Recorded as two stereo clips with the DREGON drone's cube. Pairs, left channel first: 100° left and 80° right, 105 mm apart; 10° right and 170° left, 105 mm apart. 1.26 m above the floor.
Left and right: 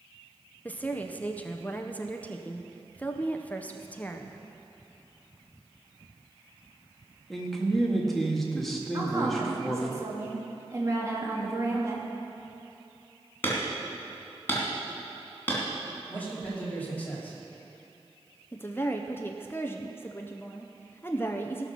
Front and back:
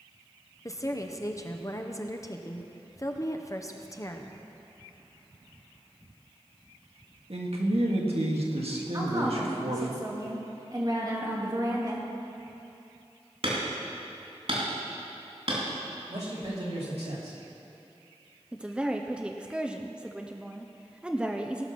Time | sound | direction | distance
0.7 | a woman speaking | 30° left | 0.7 m
7.3 | a man speaking | 170° right | 1.7 m
8.9 | a woman speaking | 140° right | 2 m
13.4 | hammering | 170° left | 2.5 m
16.1 | a man speaking | 175° left | 2.5 m
18.5 | a woman speaking | 100° left | 0.5 m